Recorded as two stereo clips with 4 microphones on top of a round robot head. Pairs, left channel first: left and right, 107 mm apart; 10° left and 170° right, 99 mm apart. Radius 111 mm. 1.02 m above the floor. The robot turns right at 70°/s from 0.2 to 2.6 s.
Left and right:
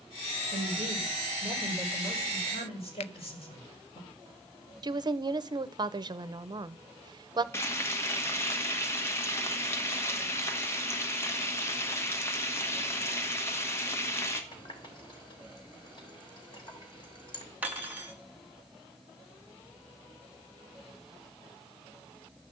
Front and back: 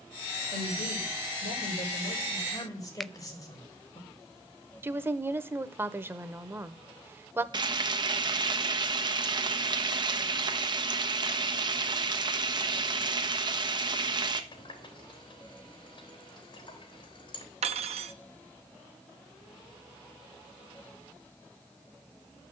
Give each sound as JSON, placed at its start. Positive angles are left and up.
{"t": 0.5, "sound": "a man speaking", "azimuth_deg": -80, "distance_m": 4.5}
{"t": 3.0, "sound": "a finger snap", "azimuth_deg": 100, "distance_m": 0.5}
{"t": 4.8, "sound": "a woman speaking", "azimuth_deg": -110, "distance_m": 0.9}
{"t": 7.5, "sound": "frying", "azimuth_deg": 155, "distance_m": 1.3}
{"t": 14.5, "sound": "a running tap", "azimuth_deg": 50, "distance_m": 3.5}
{"t": 17.6, "sound": "cutlery clinking", "azimuth_deg": -170, "distance_m": 0.6}